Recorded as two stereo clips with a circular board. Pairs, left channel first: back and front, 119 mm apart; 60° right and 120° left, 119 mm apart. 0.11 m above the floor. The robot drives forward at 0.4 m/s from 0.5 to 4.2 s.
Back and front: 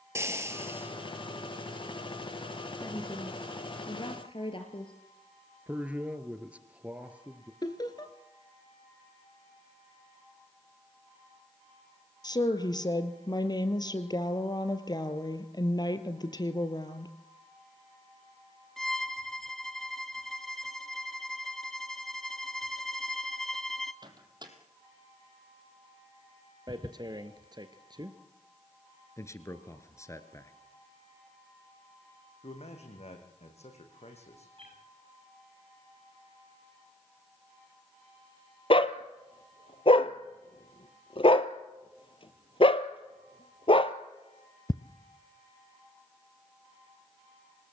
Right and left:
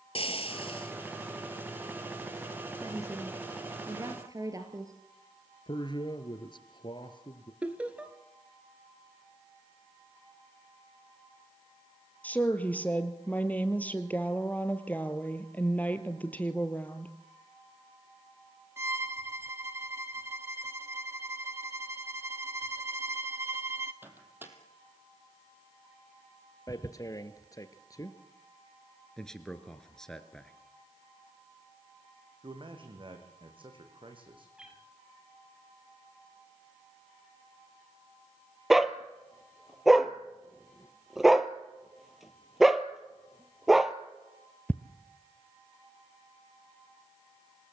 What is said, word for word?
seventeen. You like curried apples. Persia with its cloth of... Sir, he said, my name is Sir Galeron of Galway, and Knight of the Table Round. Paper tearing, take two. Then she broke off and sat back. To imagine that at such a crisis.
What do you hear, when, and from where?
0.1 s frying: 60° right, 1.8 m; by 0.9 s 65° right, 1.8 m
2.8 s a woman speaking: 165° left, 1.9 m; by 4.9 s 170° left, 2.5 m
5.7 s a man speaking: 70° right, 2 m
7.6 s laughter: 170° right, 1.5 m
12.2 s a woman speaking: 135° right, 2 m
18.8 s a violin: 100° left, 1.0 m
24.0 s a microwave: 50° left, 3 m
26.7 s tearing paper: 20° right, 1.5 m
29.2 s a man speaking: 140° right, 1.9 m
32.4 s a man speaking: 160° left, 5 m
34.6 s a cat meowing: 35° left, 8 m
38.7 s a dog barking: 150° right, 1.0 m
44.7 s ticking: 135° right, 0.9 m